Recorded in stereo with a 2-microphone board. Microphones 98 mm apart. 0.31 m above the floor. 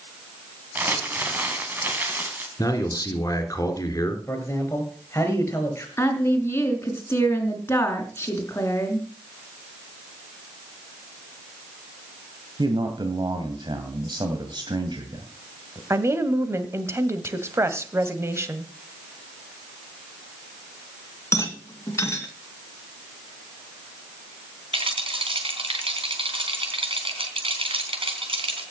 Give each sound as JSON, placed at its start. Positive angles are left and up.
{"t": 0.8, "sound": "crumpling", "side_deg": -20, "distance_m": 3.0}
{"t": 2.6, "sound": "a man speaking", "side_deg": 35, "distance_m": 4.0}
{"t": 4.3, "sound": "a man speaking", "side_deg": 25, "distance_m": 5.5}
{"t": 6.0, "sound": "a woman speaking", "side_deg": 25, "distance_m": 4.5}
{"t": 12.6, "sound": "a man speaking", "side_deg": -50, "distance_m": 1.9}
{"t": 15.9, "sound": "a woman speaking", "side_deg": -25, "distance_m": 1.9}
{"t": 21.3, "sound": "a rattle", "side_deg": 30, "distance_m": 2.5}
{"t": 24.7, "sound": "a rattle", "side_deg": -65, "distance_m": 3.5}